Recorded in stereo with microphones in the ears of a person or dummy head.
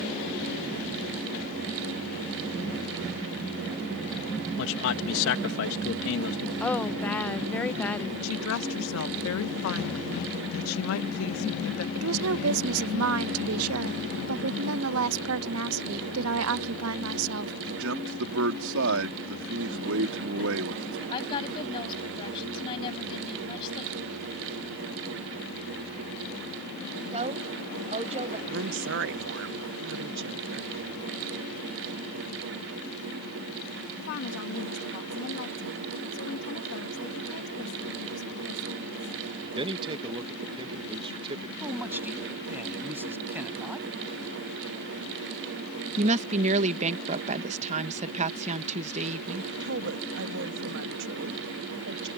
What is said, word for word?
Much ought to be sacrificed to obtain those. Oh, bad, very bad. She dressed herself very finely, that she might please me. It was no business of mine, to be sure, but with nonetheless pertinacity did I occupy myself. He jumped to the bird's side, the Phoenix waved him away with it. I've got a good nose for Russians, and I never did need much thinking. No? Oh, Joe. I'm sorry for him. Farmers on Mister Watson and Lighton, so in ten terms they can take this and then you take a look at the pink and blue certificate. How much do you pay, Missus Kennicott? You must be nearly bankrupt by this time, said Patsy on Tuesday evening. Oh, but I learned from my trade.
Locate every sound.
4.6 s a man speaking: 70° left (ahead or behind)
6.6 s a woman speaking: 5° left (ahead or behind)
8.2 s a woman speaking: 80° left
11.9 s a woman speaking: 80° right
17.6 s a man speaking: 70° right (ahead or behind)
21.1 s a woman speaking: 30° left (ahead or behind)
27.1 s a woman speaking: 35° right (ahead or behind)
28.5 s a woman speaking: 65° right (ahead or behind)
34.0 s a woman speaking: 65° left (ahead or behind)
39.5 s a man speaking: 25° right (ahead or behind)
41.6 s a man speaking: 10° right (ahead or behind)
46.0 s a woman speaking: 40° right (ahead or behind)
49.6 s a woman speaking: 65° right (ahead or behind)